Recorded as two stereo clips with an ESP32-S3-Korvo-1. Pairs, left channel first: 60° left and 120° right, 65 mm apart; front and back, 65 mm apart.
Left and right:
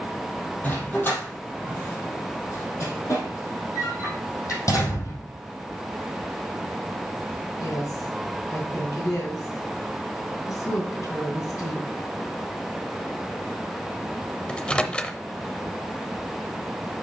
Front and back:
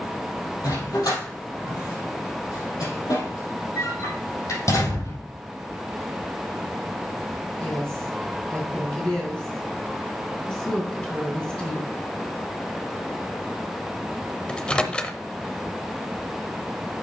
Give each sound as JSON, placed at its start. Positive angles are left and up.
{"t": 0.6, "sound": "a dog barking", "azimuth_deg": 0, "distance_m": 3.5}
{"t": 7.6, "sound": "a woman speaking", "azimuth_deg": 60, "distance_m": 2.0}
{"t": 14.5, "sound": "a microwave", "azimuth_deg": 30, "distance_m": 0.7}